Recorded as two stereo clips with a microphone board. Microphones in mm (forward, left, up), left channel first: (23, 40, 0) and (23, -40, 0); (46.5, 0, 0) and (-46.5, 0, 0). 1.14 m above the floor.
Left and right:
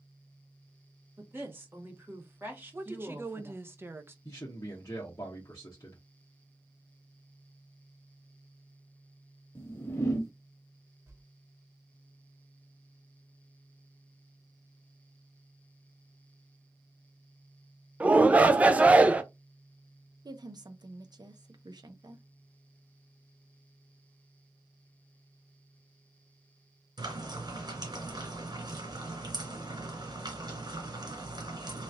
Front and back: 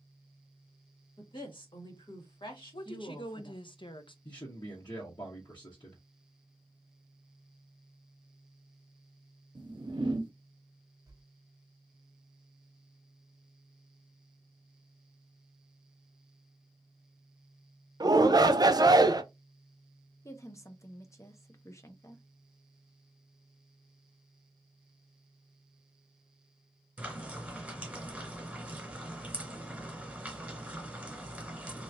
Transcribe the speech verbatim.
But this only proved fresh What did she go into them. hysterics? He shouldn't be in jail, Bobby persisted. Give him something, Mitya, said Grushenka.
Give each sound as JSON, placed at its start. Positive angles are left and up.
{"t": 1.2, "sound": "a woman speaking", "azimuth_deg": -30, "distance_m": 2.0}
{"t": 2.7, "sound": "a woman speaking", "azimuth_deg": -30, "distance_m": 0.6}
{"t": 4.2, "sound": "a man speaking", "azimuth_deg": 40, "distance_m": 0.9}
{"t": 9.6, "sound": "a whoosh", "azimuth_deg": 145, "distance_m": 0.8}
{"t": 11.1, "sound": "a whoosh", "azimuth_deg": -140, "distance_m": 0.7}
{"t": 18.0, "sound": "a shout", "azimuth_deg": -155, "distance_m": 0.6}
{"t": 20.2, "sound": "a woman speaking", "azimuth_deg": -60, "distance_m": 0.7}
{"t": 27.0, "sound": "frying", "azimuth_deg": -105, "distance_m": 2.0}